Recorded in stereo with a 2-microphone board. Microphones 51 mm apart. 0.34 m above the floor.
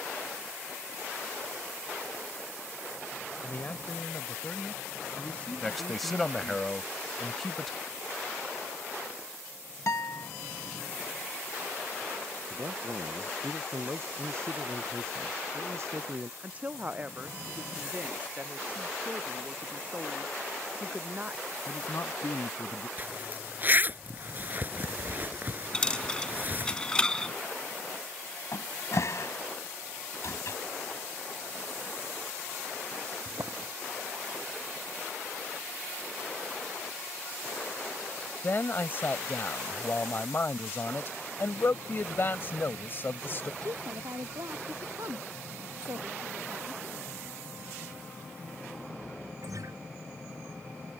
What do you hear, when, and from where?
3.4 s a man speaking: 30° left (ahead or behind); by 6.6 s 20° left (ahead or behind)
5.6 s a man speaking: centre (ahead or behind)
9.9 s a guitar: 55° left (ahead or behind)
12.5 s a man speaking: 55° right (ahead or behind)
16.4 s a woman speaking: 30° right (ahead or behind)
21.7 s a man speaking: 60° left (ahead or behind)
23.0 s a zipper: 35° right (ahead or behind)
25.7 s a dropped coin: 15° left (ahead or behind)
28.5 s a cupboard door: 60° left (ahead or behind)
33.2 s a drawer: 65° right (ahead or behind)
38.4 s a man speaking: 40° left (ahead or behind)
43.6 s a woman speaking: 70° right (ahead or behind)
49.4 s a guitar: 85° right